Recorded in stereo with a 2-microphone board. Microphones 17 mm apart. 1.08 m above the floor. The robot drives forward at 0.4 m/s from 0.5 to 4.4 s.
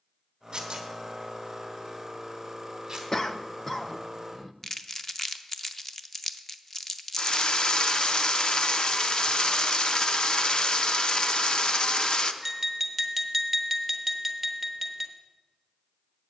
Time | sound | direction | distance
0.5 | tearing paper | 45° right (ahead or behind) | 1.4 m
3.1 | a cough | 25° left (ahead or behind) | 0.7 m
4.6 | crumpling | 30° left (ahead or behind) | 0.6 m
7.2 | a drill | 55° left (ahead or behind) | 0.5 m
12.4 | tapping | centre (ahead or behind) | 0.8 m